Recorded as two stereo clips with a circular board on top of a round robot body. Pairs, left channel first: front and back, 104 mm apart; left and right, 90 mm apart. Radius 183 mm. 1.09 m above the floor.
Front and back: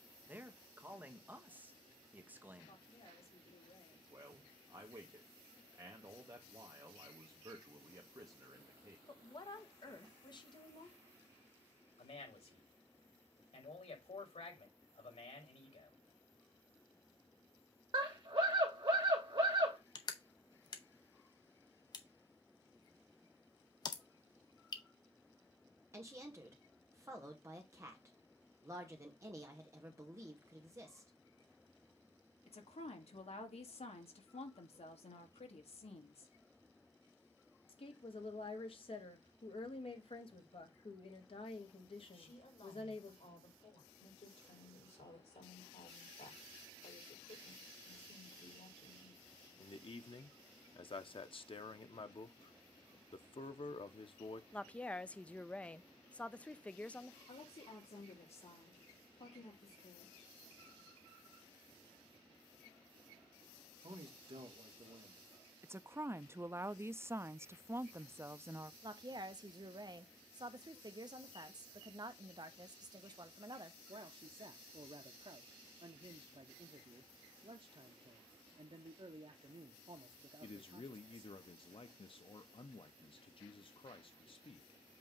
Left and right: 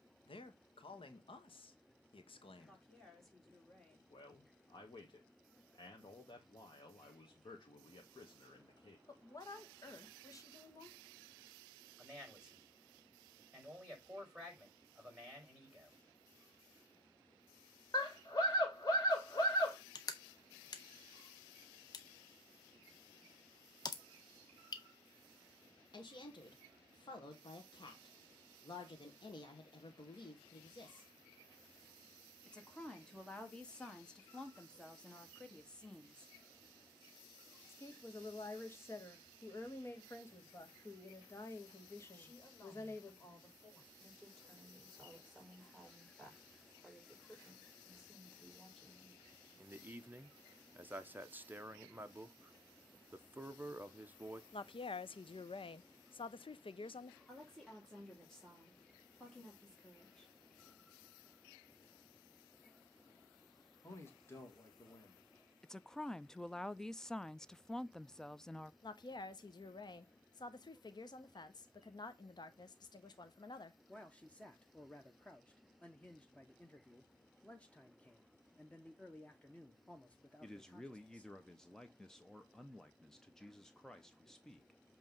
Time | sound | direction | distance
0.2 | a man speaking | 105° left | 1.2 m
2.6 | a woman speaking | 5° left | 3.5 m
4.1 | a man speaking | 125° left | 1.4 m
9.1 | a woman speaking | 40° left | 1.6 m
12.0 | a man speaking | 5° right | 5 m
17.9 | a scream | 140° left | 2.5 m
19.9 | crushing | 50° left | 0.6 m
25.9 | a woman speaking | 120° left | 1.6 m
32.5 | a woman speaking | 10° left | 1.9 m
37.7 | a woman speaking | 30° left | 1.8 m
42.1 | a woman speaking | 20° left | 3 m
44.0 | a woman speaking | 5° left | 5 m
49.6 | a man speaking | 20° right | 0.8 m
54.5 | a woman speaking | 80° left | 0.6 m
57.3 | a woman speaking | 5° left | 2.5 m
63.8 | a man speaking | 150° left | 1.6 m
65.6 | a woman speaking | 170° left | 0.5 m
68.8 | a woman speaking | 130° left | 0.8 m
73.9 | a man speaking | 165° left | 0.9 m
80.4 | a man speaking | 10° left | 0.9 m